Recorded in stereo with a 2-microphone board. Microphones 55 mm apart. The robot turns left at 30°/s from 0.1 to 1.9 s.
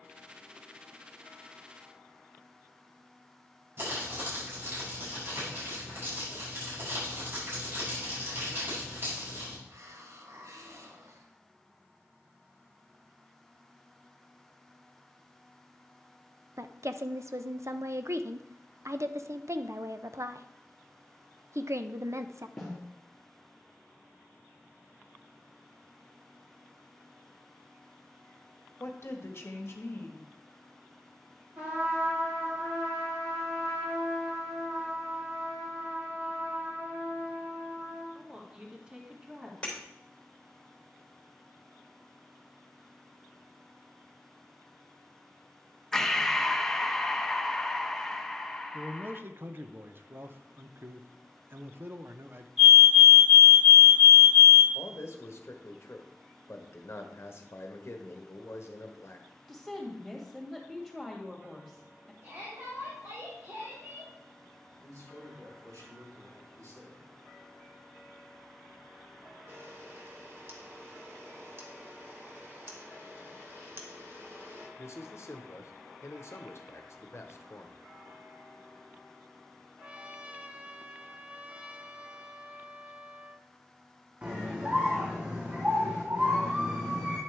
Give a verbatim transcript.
But guessing this was in some way a greeting, I did the same thing by way of reply. He grinned with immense satisfaction. What did the change mean? I want you to take a drive. They were mostly country boys, rough, uncouth, and with little or no ed- All this was strictly true, but it did not pacify McGivney, who was in a black. Descend, miss, and let me try your horse. Ten dollars? Are you kidding me? Please photograph what she looked like, he said. This is the simplest, and in some respects, the best form.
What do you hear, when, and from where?
3.8 s crumpling: 45° right (ahead or behind), 5.5 m
9.7 s a hiss: 65° right (ahead or behind), 1.2 m
16.6 s a woman speaking: 60° right (ahead or behind), 0.6 m
22.6 s a snare drum: centre (ahead or behind), 3.5 m
28.8 s a woman speaking: 45° left (ahead or behind), 1.5 m
31.6 s a trumpet: 35° right (ahead or behind), 3.5 m
38.1 s a woman speaking: 15° right (ahead or behind), 1.7 m
39.6 s breaking glass: 20° left (ahead or behind), 3 m
45.9 s breathing: 10° left (ahead or behind), 0.7 m
48.7 s a man speaking: 45° right (ahead or behind), 0.6 m
52.6 s a fire alarm: 10° left (ahead or behind), 3 m
54.8 s a man speaking: 50° left (ahead or behind), 1.3 m
59.5 s a woman speaking: centre (ahead or behind), 2.5 m
62.2 s a shout: 50° right (ahead or behind), 3.5 m
64.8 s a man speaking: 85° right, 5 m
69.5 s a camera shutter: 50° right (ahead or behind), 1.5 m
74.8 s a man speaking: 55° left (ahead or behind), 0.9 m
79.8 s a trumpet: 20° right (ahead or behind), 0.6 m
84.2 s a scream: 25° right (ahead or behind), 1.2 m